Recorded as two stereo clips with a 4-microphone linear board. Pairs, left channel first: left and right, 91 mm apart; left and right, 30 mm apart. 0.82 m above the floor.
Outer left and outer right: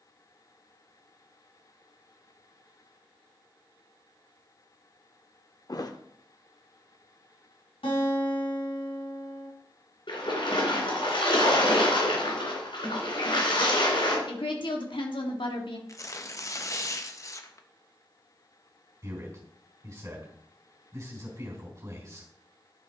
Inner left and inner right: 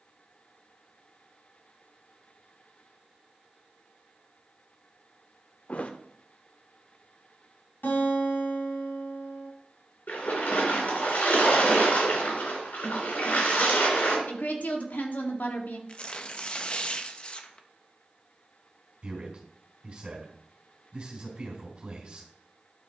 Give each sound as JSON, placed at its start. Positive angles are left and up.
{"t": 5.7, "sound": "a thud", "side_deg": 45, "distance_m": 0.6}
{"t": 7.8, "sound": "a guitar", "side_deg": 85, "distance_m": 3.5}
{"t": 10.1, "sound": "a splash", "side_deg": 65, "distance_m": 3.0}
{"t": 14.3, "sound": "a woman speaking", "side_deg": 65, "distance_m": 1.3}
{"t": 15.9, "sound": "tearing paper", "side_deg": 35, "distance_m": 0.7}
{"t": 19.0, "sound": "a man speaking", "side_deg": -40, "distance_m": 3.0}